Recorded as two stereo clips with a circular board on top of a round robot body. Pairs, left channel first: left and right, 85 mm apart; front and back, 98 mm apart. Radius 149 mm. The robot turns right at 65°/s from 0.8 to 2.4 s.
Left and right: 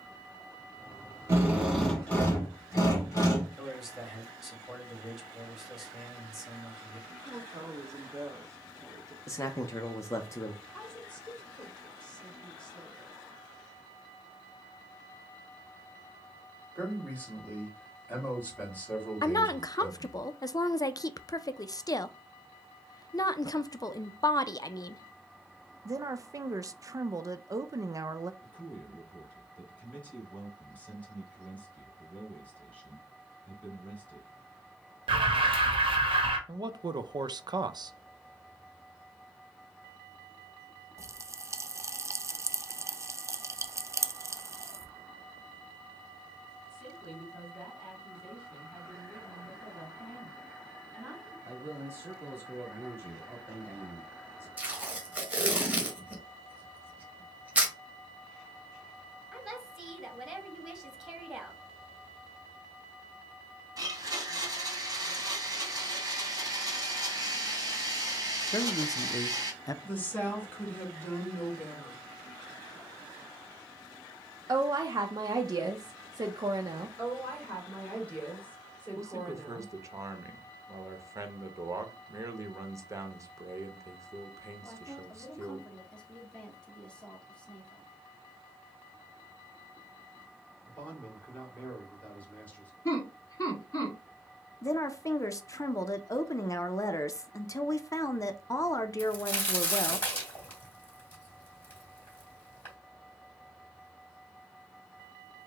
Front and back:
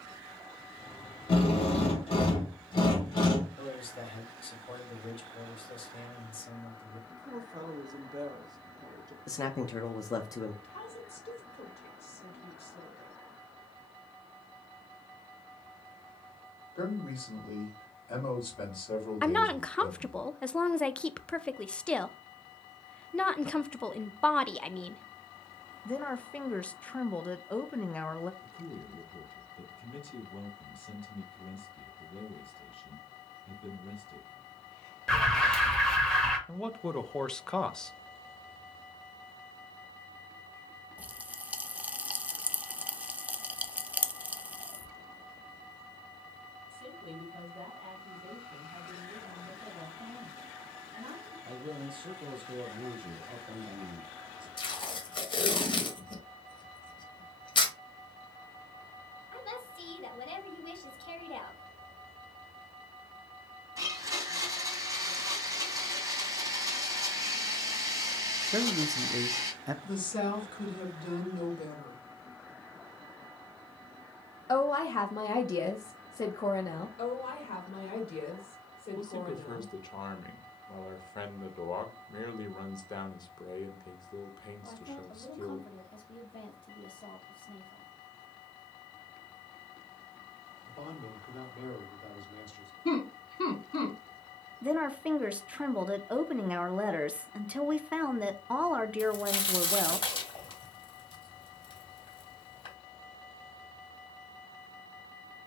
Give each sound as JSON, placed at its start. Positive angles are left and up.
{"t": 1.3, "sound": "a drill", "azimuth_deg": -35, "distance_m": 2.0}
{"t": 3.6, "sound": "a man speaking", "azimuth_deg": -5, "distance_m": 1.9}
{"t": 7.1, "sound": "a woman speaking", "azimuth_deg": -140, "distance_m": 1.1}
{"t": 9.3, "sound": "a man speaking", "azimuth_deg": 45, "distance_m": 0.6}
{"t": 10.6, "sound": "a woman speaking", "azimuth_deg": 10, "distance_m": 2.5}
{"t": 16.8, "sound": "a man speaking", "azimuth_deg": 20, "distance_m": 2.5}
{"t": 19.2, "sound": "a woman speaking", "azimuth_deg": 75, "distance_m": 0.5}
{"t": 25.9, "sound": "a woman speaking", "azimuth_deg": -70, "distance_m": 0.6}
{"t": 28.4, "sound": "a man speaking", "azimuth_deg": 20, "distance_m": 2.5}
{"t": 35.1, "sound": "an alarm", "azimuth_deg": -85, "distance_m": 0.9}
{"t": 36.5, "sound": "a man speaking", "azimuth_deg": -80, "distance_m": 0.6}
{"t": 41.0, "sound": "a pop", "azimuth_deg": -115, "distance_m": 0.6}
{"t": 46.7, "sound": "a woman speaking", "azimuth_deg": 175, "distance_m": 1.5}
{"t": 51.5, "sound": "a man speaking", "azimuth_deg": -150, "distance_m": 1.6}
{"t": 54.6, "sound": "tape being pulled", "azimuth_deg": -20, "distance_m": 1.4}
{"t": 59.3, "sound": "a woman speaking", "azimuth_deg": -5, "distance_m": 1.9}
{"t": 63.8, "sound": "a blender", "azimuth_deg": -130, "distance_m": 2.0}
{"t": 68.5, "sound": "a man speaking", "azimuth_deg": 130, "distance_m": 0.5}
{"t": 69.8, "sound": "a woman speaking", "azimuth_deg": 25, "distance_m": 1.7}
{"t": 74.5, "sound": "a woman speaking", "azimuth_deg": -45, "distance_m": 0.6}
{"t": 77.0, "sound": "a woman speaking", "azimuth_deg": 20, "distance_m": 2.5}
{"t": 79.0, "sound": "a man speaking", "azimuth_deg": -40, "distance_m": 0.9}
{"t": 84.6, "sound": "a woman speaking", "azimuth_deg": 15, "distance_m": 1.8}
{"t": 90.7, "sound": "a man speaking", "azimuth_deg": 20, "distance_m": 2.5}
{"t": 92.8, "sound": "laughter", "azimuth_deg": 40, "distance_m": 2.0}
{"t": 94.6, "sound": "a woman speaking", "azimuth_deg": 110, "distance_m": 0.6}
{"t": 99.0, "sound": "a crack", "azimuth_deg": 25, "distance_m": 3.0}